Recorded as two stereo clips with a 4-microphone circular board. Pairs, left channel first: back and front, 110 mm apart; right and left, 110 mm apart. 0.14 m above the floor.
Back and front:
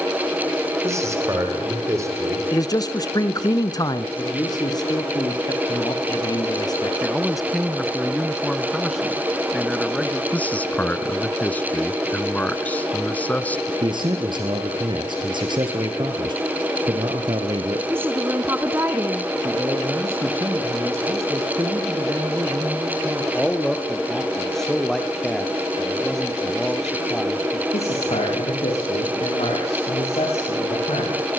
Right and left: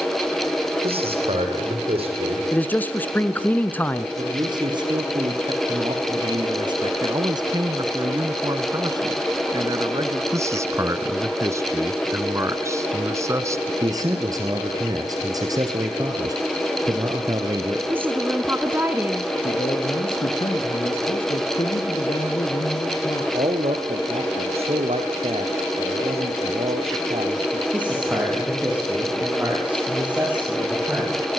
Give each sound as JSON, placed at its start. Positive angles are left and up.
{"t": 0.8, "sound": "a man speaking", "azimuth_deg": 65, "distance_m": 6.5}
{"t": 2.5, "sound": "a man speaking", "azimuth_deg": -155, "distance_m": 1.4}
{"t": 4.2, "sound": "a man speaking", "azimuth_deg": 130, "distance_m": 3.5}
{"t": 7.0, "sound": "a man speaking", "azimuth_deg": 90, "distance_m": 1.3}
{"t": 10.3, "sound": "a man speaking", "azimuth_deg": 120, "distance_m": 1.3}
{"t": 13.8, "sound": "a man speaking", "azimuth_deg": 40, "distance_m": 2.5}
{"t": 17.9, "sound": "a woman speaking", "azimuth_deg": 40, "distance_m": 1.3}
{"t": 19.4, "sound": "a man speaking", "azimuth_deg": -60, "distance_m": 3.5}
{"t": 23.3, "sound": "a man speaking", "azimuth_deg": 95, "distance_m": 3.0}
{"t": 27.7, "sound": "a man speaking", "azimuth_deg": 165, "distance_m": 7.5}